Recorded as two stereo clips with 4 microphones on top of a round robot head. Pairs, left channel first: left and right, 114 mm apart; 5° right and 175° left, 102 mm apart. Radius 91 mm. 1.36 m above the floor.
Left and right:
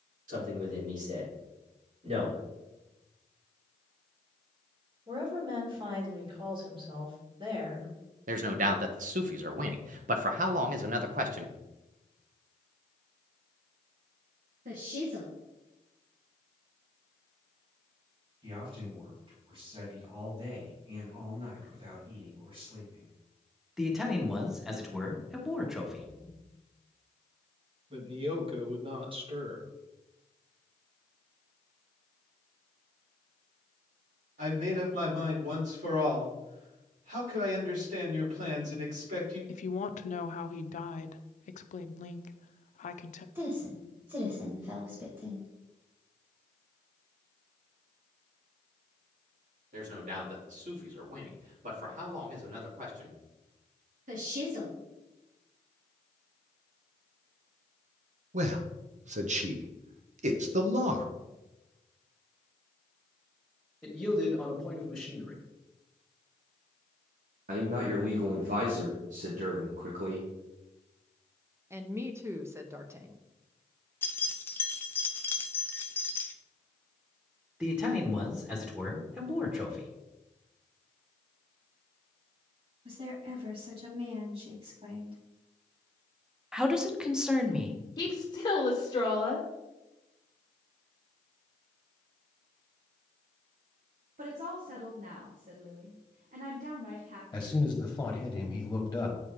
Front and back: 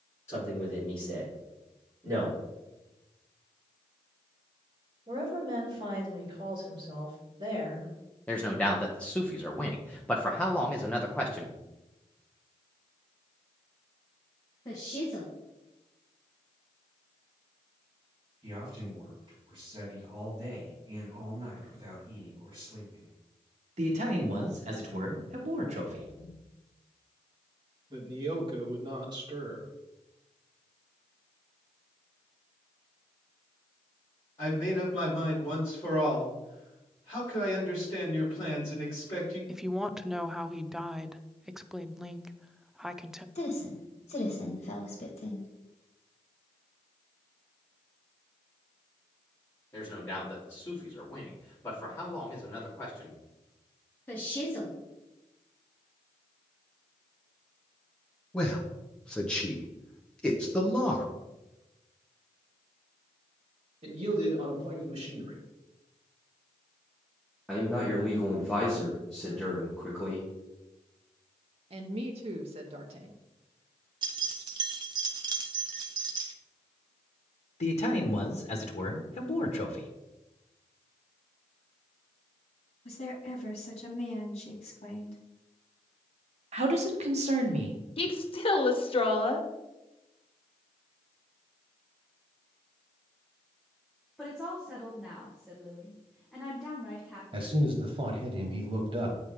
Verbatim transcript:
Something within me said, "No." Wherever man finally calls himself, there. There's no doubt that the Sufis are winning, but for how long is another question. The Shizzle. He often worked or studied all day and all night without eating or sleeping. The Italian was, as it were, a war trophy. But Nyoka would not stir. I've made up my mind once for all. How could I understand your plans and expect you? If you want to know how he died, explained Link, I can tell. Citizen, citizen, fellow Spitzin. There's no doubt that the Sufis are winning, but for how long is another question. The Shizzle. Well, said she, it's the law. It yielded on a point of machinery. I am not your legal advisor, said Durham quickly. And me too, said D'Artagnan. The Italian was, as it were, a war trophy. Was there ever such a man? She exclaimed. How does it concern me? You still, Estrella. But it's all settled now, said Louis, and I'm downright happy. As soon as the thought hit him, he looked up.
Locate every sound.
0.3 s a man speaking: 75° right, 3.5 m; by 2.4 s 120° right, 4.5 m
5.1 s a woman speaking: 135° right, 3 m
8.3 s a man speaking: 85° right, 0.7 m
14.7 s a woman speaking: 70° right, 1.3 m
18.4 s a man speaking: 135° right, 3.5 m
23.8 s a man speaking: 175° right, 1.4 m
25.9 s a splash: 15° left, 0.6 m
27.9 s a man speaking: 130° right, 1.8 m
34.4 s a man speaking: 75° right, 4 m
39.5 s a woman speaking: 90° left, 0.6 m
43.4 s a woman speaking: 25° right, 1.5 m
49.7 s a man speaking: 75° right, 3 m
54.1 s a woman speaking: 80° right, 2.5 m
58.3 s a man speaking: 90° right, 0.8 m
63.8 s a man speaking: 175° left, 2 m
67.5 s a man speaking: 95° right, 1.3 m
71.7 s a woman speaking: 160° right, 0.7 m
74.0 s keys jangling: 155° left, 0.5 m
77.6 s a man speaking: 10° right, 1.2 m
82.8 s a woman speaking: 45° right, 2 m
86.5 s a man speaking: 175° right, 1.2 m
88.0 s a woman speaking: 30° left, 1.2 m
94.2 s a woman speaking: 95° right, 1.3 m
97.3 s a man speaking: 160° left, 1.4 m